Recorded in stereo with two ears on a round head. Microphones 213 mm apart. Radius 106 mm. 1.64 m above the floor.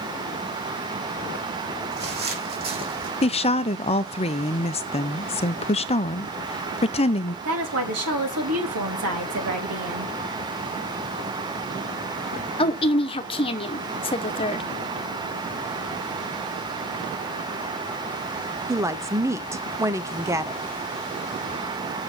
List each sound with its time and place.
1.9 s footsteps: 45° right (ahead or behind), 4 m; by 3.1 s 40° right (ahead or behind), 3.5 m
3.2 s a woman speaking: 25° left (ahead or behind), 0.5 m
7.5 s a woman speaking: 70° right (ahead or behind), 2 m
12.6 s a woman speaking: 25° left (ahead or behind), 1.0 m
18.7 s a woman speaking: 15° right (ahead or behind), 0.6 m